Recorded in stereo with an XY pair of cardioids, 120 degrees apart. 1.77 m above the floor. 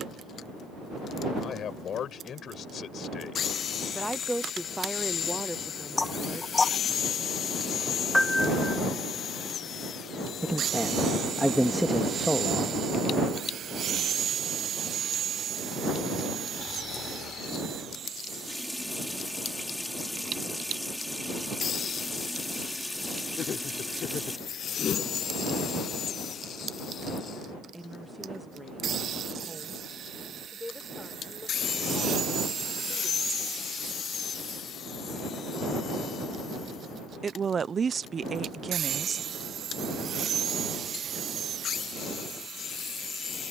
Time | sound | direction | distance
1.4 | a man speaking | 50° left | ?
4.0 | a woman speaking | 5° right | ?
6.0 | knocking | 20° left | ?
8.1 | a piano | 10° left | ?
10.4 | a man speaking | straight ahead | ?
16.5 | snoring | 50° left | ?
18.2 | a running tap | 5° left | ?
23.4 | laughter | 50° left | ?
24.8 | a whoosh | 50° left | ?
27.7 | a woman speaking | 5° right | ?
30.5 | a woman speaking | 15° left | ?
37.2 | a woman speaking | 35° right | ?